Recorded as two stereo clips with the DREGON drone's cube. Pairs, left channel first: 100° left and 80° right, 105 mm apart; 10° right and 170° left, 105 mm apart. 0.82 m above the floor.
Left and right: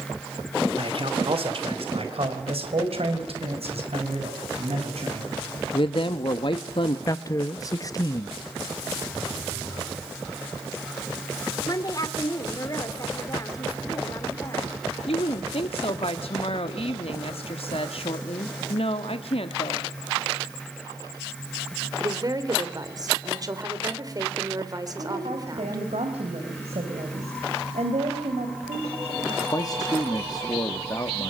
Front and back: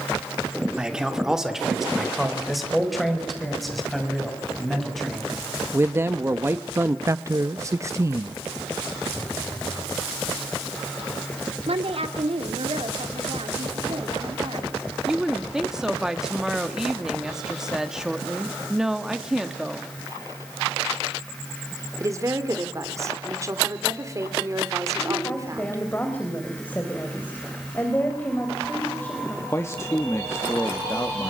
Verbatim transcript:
I account for all such ways, and I call it this whole train experience is unreal, a mental train. With them were White Sun Chapter sixteen. Monday afternoon, Marilla set me down to school. You wouldn't think so by tomorrow evening, Esther said shortly. No, I can't go. It is very good advice, and I shall have a better faith in your advice than all I stay on the Brompton Road, said the eldest. And there came up twice two makes four without my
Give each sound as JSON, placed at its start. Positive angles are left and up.
{"t": 0.8, "sound": "a man speaking", "azimuth_deg": -110, "distance_m": 2.0}
{"t": 5.7, "sound": "a man speaking", "azimuth_deg": 110, "distance_m": 0.8}
{"t": 7.1, "sound": "a man speaking", "azimuth_deg": 125, "distance_m": 0.6}
{"t": 9.1, "sound": "a phone buzzing", "azimuth_deg": -45, "distance_m": 9.0}
{"t": 11.7, "sound": "a woman speaking", "azimuth_deg": 155, "distance_m": 2.5}
{"t": 15.1, "sound": "a woman speaking", "azimuth_deg": 85, "distance_m": 1.2}
{"t": 22.0, "sound": "a woman speaking", "azimuth_deg": -130, "distance_m": 3.0}
{"t": 25.0, "sound": "a woman speaking", "azimuth_deg": -85, "distance_m": 3.5}
{"t": 29.5, "sound": "a man speaking", "azimuth_deg": 50, "distance_m": 1.3}